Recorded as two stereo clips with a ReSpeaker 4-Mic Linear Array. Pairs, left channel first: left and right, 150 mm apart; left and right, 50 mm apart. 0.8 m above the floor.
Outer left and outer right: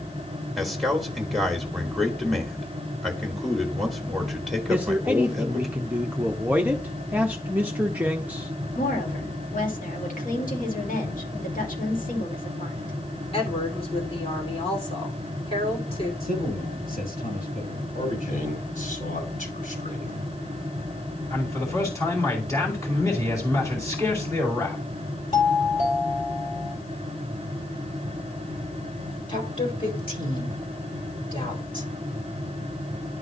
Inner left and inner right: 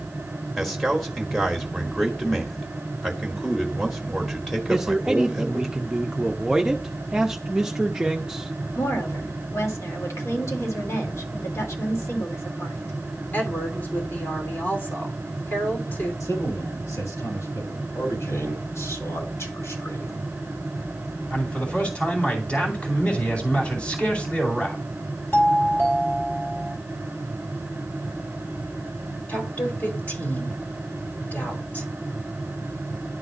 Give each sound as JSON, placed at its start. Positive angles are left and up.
{"t": 0.6, "sound": "a man speaking", "side_deg": 0, "distance_m": 1.4}
{"t": 4.7, "sound": "a man speaking", "side_deg": -10, "distance_m": 0.5}
{"t": 8.8, "sound": "a woman speaking", "side_deg": 60, "distance_m": 1.8}
{"t": 13.3, "sound": "a woman speaking", "side_deg": 35, "distance_m": 2.5}
{"t": 16.2, "sound": "a man speaking", "side_deg": 70, "distance_m": 4.5}
{"t": 17.9, "sound": "a man speaking", "side_deg": 60, "distance_m": 4.5}
{"t": 21.3, "sound": "a man speaking", "side_deg": 20, "distance_m": 2.5}
{"t": 25.3, "sound": "a doorbell", "side_deg": 45, "distance_m": 3.0}
{"t": 29.3, "sound": "a woman speaking", "side_deg": 35, "distance_m": 2.5}